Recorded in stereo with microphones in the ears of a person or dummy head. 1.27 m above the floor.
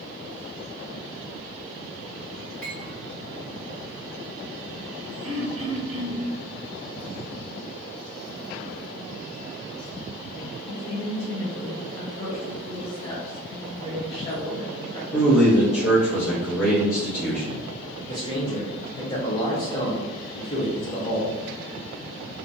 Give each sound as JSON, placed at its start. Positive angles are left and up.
{"t": 2.6, "sound": "cutlery clinking", "side_deg": 5, "distance_m": 0.6}
{"t": 5.2, "sound": "throat clearing", "side_deg": -40, "distance_m": 0.9}
{"t": 10.7, "sound": "a woman speaking", "side_deg": 30, "distance_m": 0.5}
{"t": 15.1, "sound": "a man speaking", "side_deg": 60, "distance_m": 0.8}
{"t": 18.1, "sound": "a man speaking", "side_deg": 20, "distance_m": 0.6}